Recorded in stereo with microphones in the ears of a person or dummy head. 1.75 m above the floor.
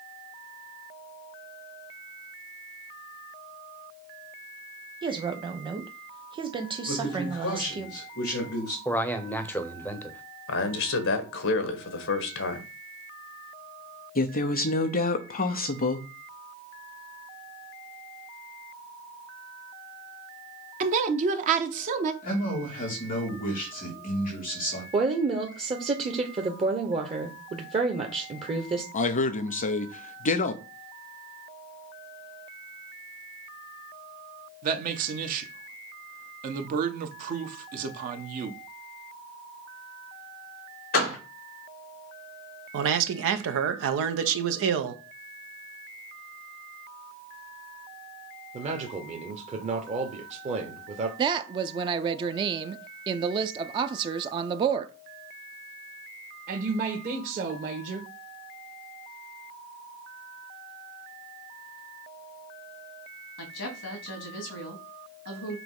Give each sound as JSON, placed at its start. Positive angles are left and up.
{"t": 5.0, "sound": "a woman speaking", "side_deg": -25, "distance_m": 1.0}
{"t": 6.9, "sound": "a man speaking", "side_deg": 60, "distance_m": 2.0}
{"t": 8.8, "sound": "a man speaking", "side_deg": 5, "distance_m": 0.7}
{"t": 10.5, "sound": "a man speaking", "side_deg": 65, "distance_m": 1.1}
{"t": 14.2, "sound": "a woman speaking", "side_deg": 50, "distance_m": 0.8}
{"t": 20.8, "sound": "a woman speaking", "side_deg": -40, "distance_m": 0.7}
{"t": 22.2, "sound": "a man speaking", "side_deg": 45, "distance_m": 3.0}
{"t": 24.9, "sound": "a woman speaking", "side_deg": -30, "distance_m": 0.9}
{"t": 28.9, "sound": "a man speaking", "side_deg": 40, "distance_m": 0.6}
{"t": 34.6, "sound": "a man speaking", "side_deg": -50, "distance_m": 0.9}
{"t": 40.9, "sound": "a door slam", "side_deg": 50, "distance_m": 3.0}
{"t": 42.7, "sound": "a man speaking", "side_deg": -75, "distance_m": 0.9}
{"t": 48.5, "sound": "a man speaking", "side_deg": -40, "distance_m": 1.0}
{"t": 51.2, "sound": "a woman speaking", "side_deg": -30, "distance_m": 0.5}
{"t": 56.5, "sound": "a woman speaking", "side_deg": -50, "distance_m": 1.5}
{"t": 63.4, "sound": "a woman speaking", "side_deg": 70, "distance_m": 2.5}